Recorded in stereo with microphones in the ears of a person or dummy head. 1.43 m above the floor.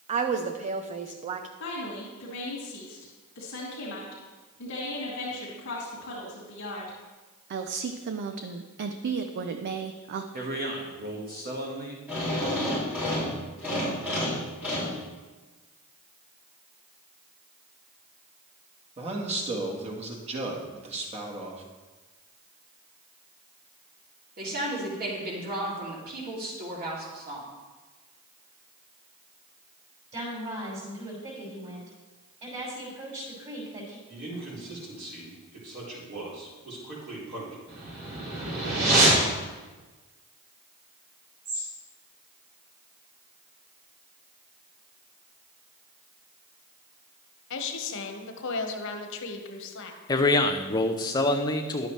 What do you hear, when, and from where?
0.1 s a woman speaking: 35° right (ahead or behind), 0.8 m
1.6 s a woman speaking: 70° left (ahead or behind), 2.5 m
7.5 s a woman speaking: 55° right (ahead or behind), 0.6 m
10.3 s a man speaking: 50° right (ahead or behind), 1.8 m
12.1 s a drill: 5° right (ahead or behind), 3 m
19.0 s a man speaking: 35° right (ahead or behind), 1.7 m
24.4 s a woman speaking: 55° right (ahead or behind), 3 m
30.1 s a woman speaking: 40° right (ahead or behind), 5 m
34.1 s a man speaking: 65° right (ahead or behind), 4.5 m
37.7 s a whoosh: 55° right (ahead or behind), 4 m
41.5 s a bird: 50° right (ahead or behind), 2.0 m
47.5 s a woman speaking: 65° left (ahead or behind), 1.2 m
50.1 s a man speaking: 25° left (ahead or behind), 0.7 m